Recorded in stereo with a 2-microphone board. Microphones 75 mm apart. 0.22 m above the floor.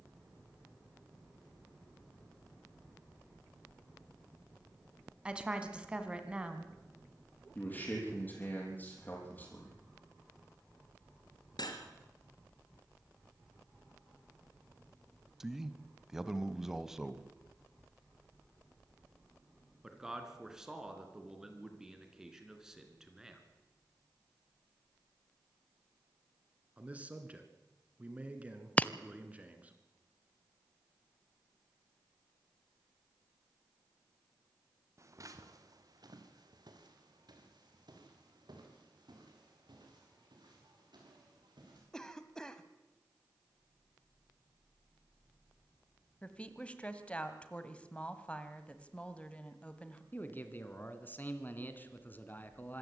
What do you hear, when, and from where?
5.2 s a woman speaking: 15° right (ahead or behind), 2 m
7.5 s a man speaking: 25° left (ahead or behind), 6 m
11.6 s cutlery clinking: 75° left (ahead or behind), 2.5 m
15.4 s a man speaking: 5° right (ahead or behind), 1.1 m
19.8 s a man speaking: 10° right (ahead or behind), 3 m
26.8 s a man speaking: 20° right (ahead or behind), 2 m
28.8 s breaking glass: 20° left (ahead or behind), 0.5 m
35.0 s footsteps: 45° right (ahead or behind), 1.7 m; by 41.8 s 90° right, 9 m
41.9 s a cough: 10° left (ahead or behind), 1.1 m
46.2 s a woman speaking: 20° left (ahead or behind), 1.4 m
50.1 s a man speaking: 25° left (ahead or behind), 2 m